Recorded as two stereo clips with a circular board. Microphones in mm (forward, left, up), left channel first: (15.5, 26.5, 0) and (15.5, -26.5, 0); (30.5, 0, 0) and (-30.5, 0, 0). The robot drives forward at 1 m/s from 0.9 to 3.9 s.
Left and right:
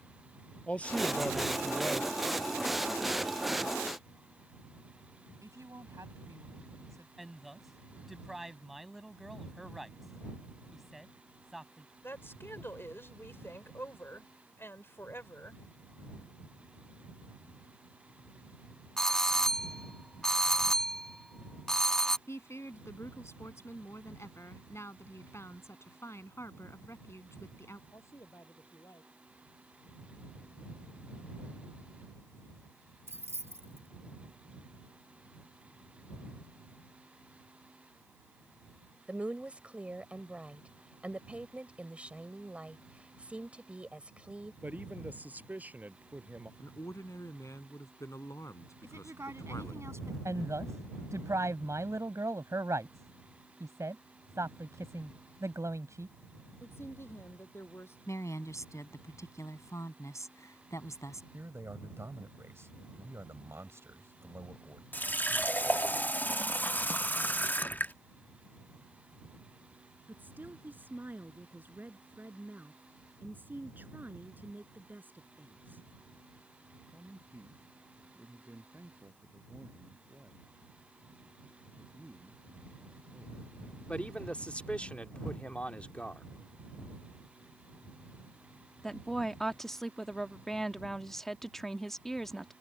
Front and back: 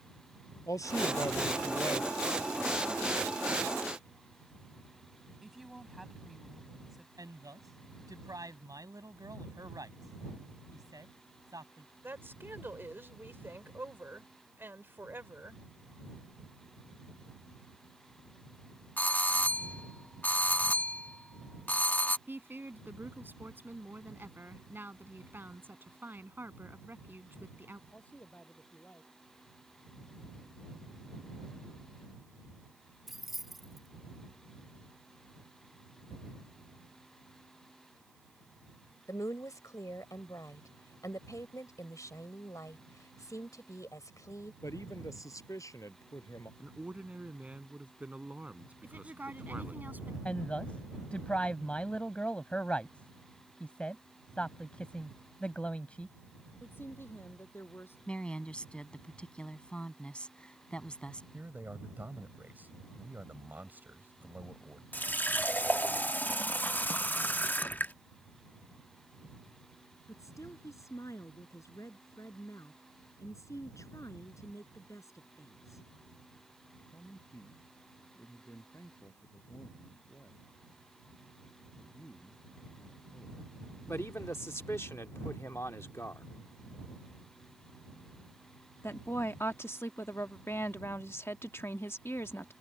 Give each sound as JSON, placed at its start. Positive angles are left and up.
{"t": 0.7, "sound": "a man speaking", "azimuth_deg": 25}
{"t": 5.4, "sound": "a woman speaking", "azimuth_deg": -95}
{"t": 7.2, "sound": "a woman speaking", "azimuth_deg": -175}
{"t": 12.0, "sound": "a woman speaking", "azimuth_deg": 130}
{"t": 19.0, "sound": "a doorbell", "azimuth_deg": 25}
{"t": 22.3, "sound": "a woman speaking", "azimuth_deg": 125}
{"t": 27.9, "sound": "a man speaking", "azimuth_deg": 65}
{"t": 33.1, "sound": "keys jangling", "azimuth_deg": -95}
{"t": 39.1, "sound": "a woman speaking", "azimuth_deg": -20}
{"t": 44.6, "sound": "a man speaking", "azimuth_deg": -30}
{"t": 46.6, "sound": "a man speaking", "azimuth_deg": 110}
{"t": 48.8, "sound": "a woman speaking", "azimuth_deg": -120}
{"t": 50.2, "sound": "a woman speaking", "azimuth_deg": -70}
{"t": 56.6, "sound": "a woman speaking", "azimuth_deg": 50}
{"t": 58.1, "sound": "a woman speaking", "azimuth_deg": 70}
{"t": 61.3, "sound": "a man speaking", "azimuth_deg": -120}
{"t": 64.9, "sound": "a running tap", "azimuth_deg": 50}
{"t": 70.1, "sound": "a woman speaking", "azimuth_deg": -35}
{"t": 76.9, "sound": "a man speaking", "azimuth_deg": -45}
{"t": 83.9, "sound": "a man speaking", "azimuth_deg": 30}
{"t": 88.8, "sound": "a woman speaking", "azimuth_deg": 15}